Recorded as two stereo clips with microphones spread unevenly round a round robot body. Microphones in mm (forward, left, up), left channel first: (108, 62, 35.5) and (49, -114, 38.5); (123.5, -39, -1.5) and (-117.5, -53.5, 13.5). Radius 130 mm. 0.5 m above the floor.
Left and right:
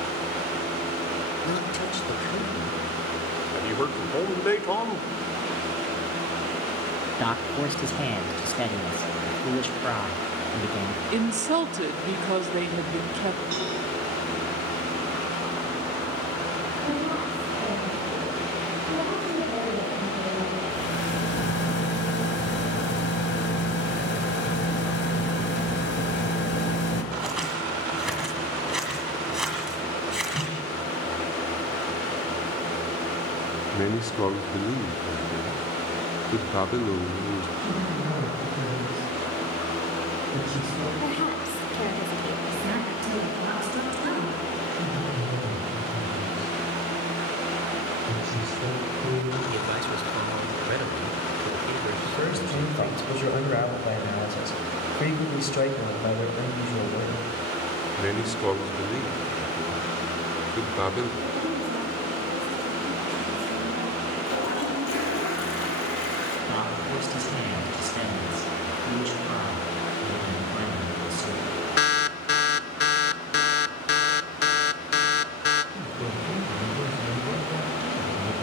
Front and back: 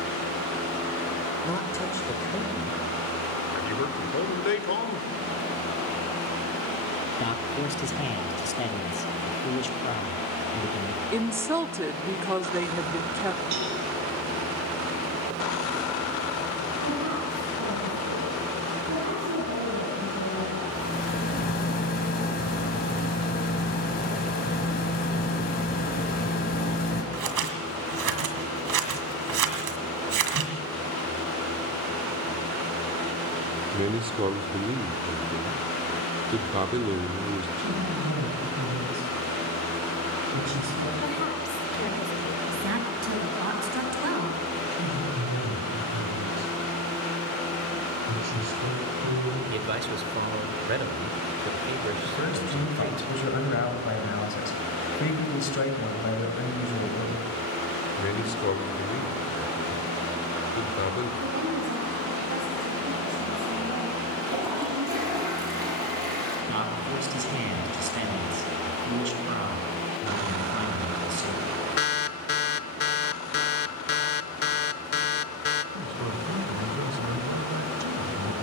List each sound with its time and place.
1.4 s a woman speaking: 80° left, 1.6 m
3.5 s a man speaking: 5° right, 1.7 m
7.2 s a man speaking: 5° right, 0.8 m
11.1 s a woman speaking: 100° right, 0.8 m
13.5 s a cowbell: 165° right, 7.5 m
16.8 s a woman speaking: 170° right, 7 m
20.7 s a rattle: 60° left, 3 m
27.1 s scissors: 165° left, 2 m
33.7 s a man speaking: 125° left, 0.7 m
37.6 s a man speaking: 175° left, 7 m
41.0 s a woman speaking: 40° left, 1.7 m
42.5 s a woman speaking: 155° right, 4.5 m
44.7 s a man speaking: 160° right, 9.5 m
49.5 s a man speaking: 135° right, 1.7 m
52.0 s a man speaking: 40° left, 3 m
58.0 s a man speaking: 20° right, 2.0 m
61.2 s a woman speaking: 150° right, 3 m
64.3 s a toilet flushing: 105° left, 4.5 m
66.5 s a man speaking: 140° right, 5 m
71.8 s an alarm: 50° left, 0.9 m
75.7 s a man speaking: 170° left, 1.7 m